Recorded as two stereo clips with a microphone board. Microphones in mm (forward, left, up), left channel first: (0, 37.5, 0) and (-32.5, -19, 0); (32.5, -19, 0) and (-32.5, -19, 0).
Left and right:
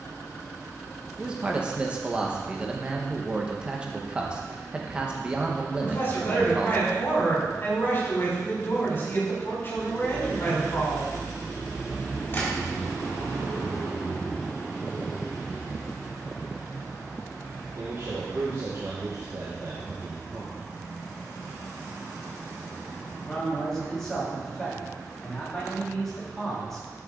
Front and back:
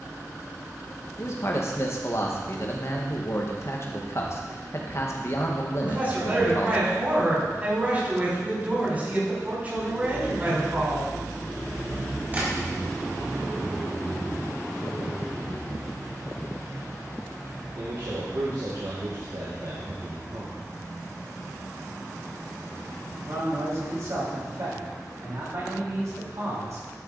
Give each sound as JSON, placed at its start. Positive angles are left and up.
{"t": 1.2, "sound": "a man speaking", "azimuth_deg": -45, "distance_m": 1.8}
{"t": 5.7, "sound": "a man speaking", "azimuth_deg": 115, "distance_m": 4.5}
{"t": 12.3, "sound": "tapping", "azimuth_deg": 120, "distance_m": 4.5}
{"t": 17.8, "sound": "a man speaking", "azimuth_deg": -165, "distance_m": 1.9}
{"t": 23.2, "sound": "a man speaking", "azimuth_deg": 145, "distance_m": 4.0}